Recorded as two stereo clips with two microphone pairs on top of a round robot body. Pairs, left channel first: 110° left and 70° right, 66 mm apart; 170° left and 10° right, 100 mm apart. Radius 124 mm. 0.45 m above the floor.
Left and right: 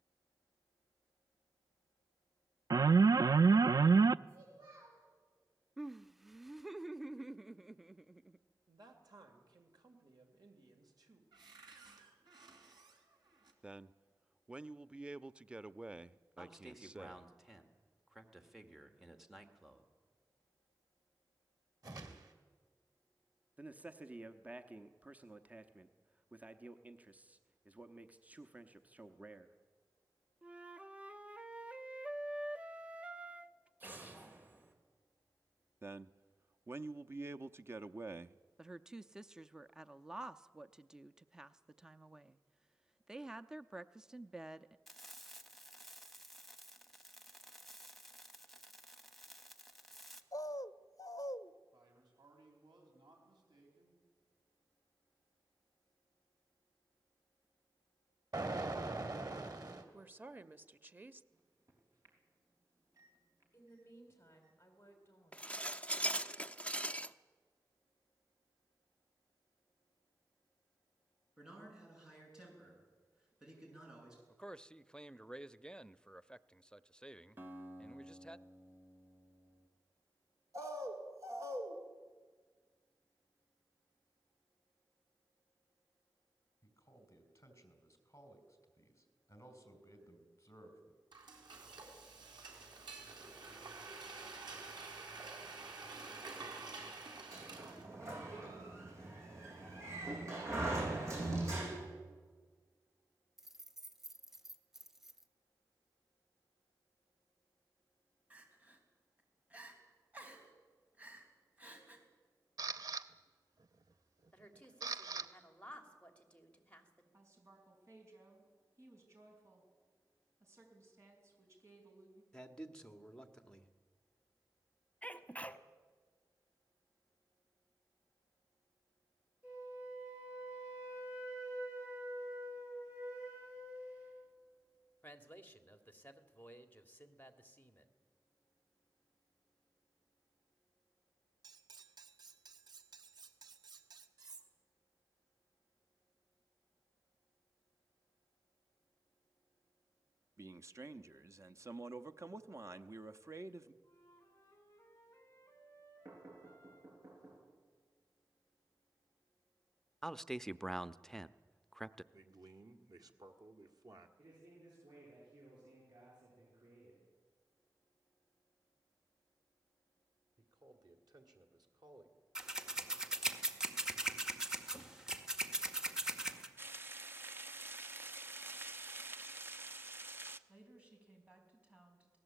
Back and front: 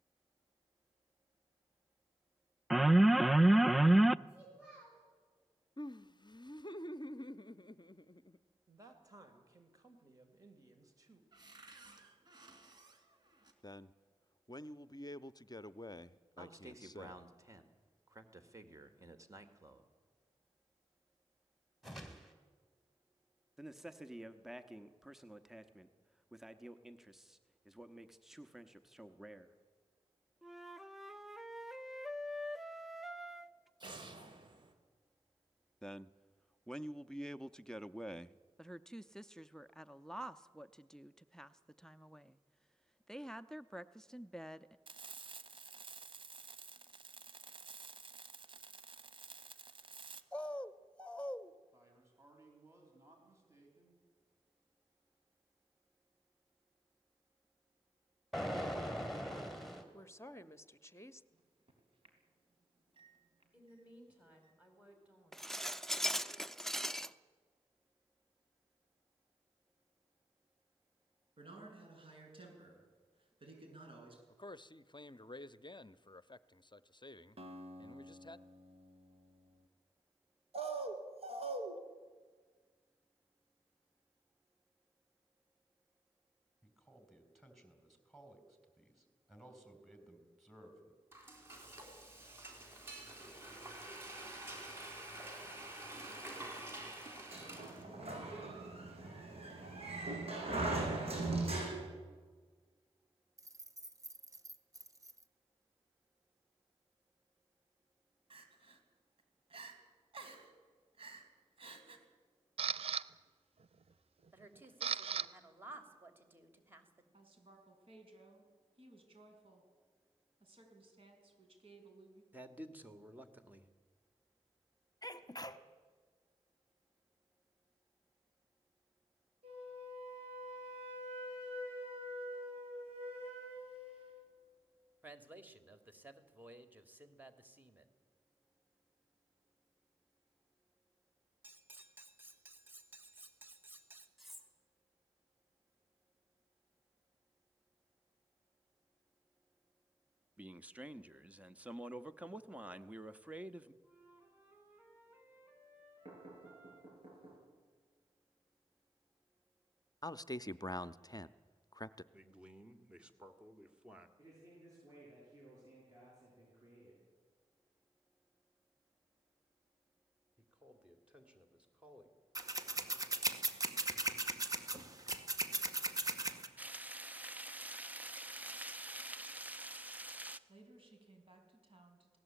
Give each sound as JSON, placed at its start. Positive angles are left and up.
{"t": 2.7, "sound": "an alarm", "azimuth_deg": -80, "distance_m": 0.5}
{"t": 4.3, "sound": "a child speaking", "azimuth_deg": -85, "distance_m": 9.5}
{"t": 5.8, "sound": "laughter", "azimuth_deg": 175, "distance_m": 0.8}
{"t": 8.7, "sound": "a man speaking", "azimuth_deg": -55, "distance_m": 2.5}
{"t": 11.3, "sound": "a cupboard door", "azimuth_deg": -60, "distance_m": 2.5}
{"t": 13.6, "sound": "a man speaking", "azimuth_deg": -160, "distance_m": 0.7}
{"t": 16.4, "sound": "a man speaking", "azimuth_deg": 25, "distance_m": 1.9}
{"t": 21.8, "sound": "a whoosh", "azimuth_deg": -100, "distance_m": 2.0}
{"t": 23.6, "sound": "a man speaking", "azimuth_deg": 0, "distance_m": 1.2}
{"t": 30.4, "sound": "a flute", "azimuth_deg": 15, "distance_m": 0.8}
{"t": 33.8, "sound": "an explosion", "azimuth_deg": -5, "distance_m": 3.0}
{"t": 35.8, "sound": "a man speaking", "azimuth_deg": -70, "distance_m": 0.7}
{"t": 38.6, "sound": "a woman speaking", "azimuth_deg": 40, "distance_m": 0.7}
{"t": 44.9, "sound": "frying", "azimuth_deg": 25, "distance_m": 1.2}
{"t": 50.3, "sound": "a bird", "azimuth_deg": 85, "distance_m": 1.1}
{"t": 51.7, "sound": "a man speaking", "azimuth_deg": -70, "distance_m": 4.0}
{"t": 58.3, "sound": "an explosion", "azimuth_deg": -100, "distance_m": 2.5}
{"t": 59.9, "sound": "a woman speaking", "azimuth_deg": -125, "distance_m": 1.1}
{"t": 61.3, "sound": "a microwave", "azimuth_deg": -30, "distance_m": 3.5}
{"t": 63.5, "sound": "a woman speaking", "azimuth_deg": 60, "distance_m": 3.5}
{"t": 65.3, "sound": "dishes clattering", "azimuth_deg": 65, "distance_m": 0.9}
{"t": 71.4, "sound": "a man speaking", "azimuth_deg": 10, "distance_m": 8.0}
{"t": 74.3, "sound": "a man speaking", "azimuth_deg": 145, "distance_m": 0.8}
{"t": 77.4, "sound": "a guitar", "azimuth_deg": -10, "distance_m": 1.9}
{"t": 80.5, "sound": "a bird", "azimuth_deg": -30, "distance_m": 2.5}
{"t": 86.6, "sound": "a man speaking", "azimuth_deg": 75, "distance_m": 4.0}
{"t": 91.1, "sound": "frying", "azimuth_deg": -75, "distance_m": 3.5}
{"t": 97.3, "sound": "a sliding door", "azimuth_deg": -25, "distance_m": 7.5}
{"t": 103.4, "sound": "keys jangling", "azimuth_deg": 25, "distance_m": 1.4}
{"t": 108.3, "sound": "crying", "azimuth_deg": 0, "distance_m": 3.0}
{"t": 112.6, "sound": "a camera shutter", "azimuth_deg": -35, "distance_m": 0.6}
{"t": 114.3, "sound": "a woman speaking", "azimuth_deg": 45, "distance_m": 3.0}
{"t": 117.1, "sound": "a woman speaking", "azimuth_deg": -25, "distance_m": 5.5}
{"t": 122.3, "sound": "a man speaking", "azimuth_deg": 45, "distance_m": 2.0}
{"t": 125.0, "sound": "a sneeze", "azimuth_deg": 120, "distance_m": 1.2}
{"t": 129.4, "sound": "a flute", "azimuth_deg": 5, "distance_m": 9.0}
{"t": 135.0, "sound": "a man speaking", "azimuth_deg": 55, "distance_m": 2.0}
{"t": 141.4, "sound": "cutlery clinking", "azimuth_deg": -75, "distance_m": 1.5}
{"t": 144.2, "sound": "cutlery clinking", "azimuth_deg": -100, "distance_m": 1.9}
{"t": 150.4, "sound": "a man speaking", "azimuth_deg": -45, "distance_m": 1.0}
{"t": 153.8, "sound": "a flute", "azimuth_deg": 60, "distance_m": 4.0}
{"t": 156.1, "sound": "knocking", "azimuth_deg": -35, "distance_m": 8.5}
{"t": 160.0, "sound": "a man speaking", "azimuth_deg": 135, "distance_m": 0.7}
{"t": 162.1, "sound": "a man speaking", "azimuth_deg": -75, "distance_m": 1.9}
{"t": 164.2, "sound": "a man speaking", "azimuth_deg": -70, "distance_m": 9.0}
{"t": 170.4, "sound": "a man speaking", "azimuth_deg": -80, "distance_m": 2.0}
{"t": 172.3, "sound": "scissors", "azimuth_deg": 20, "distance_m": 2.0}
{"t": 176.6, "sound": "frying", "azimuth_deg": -20, "distance_m": 1.0}
{"t": 180.5, "sound": "a woman speaking", "azimuth_deg": 0, "distance_m": 5.0}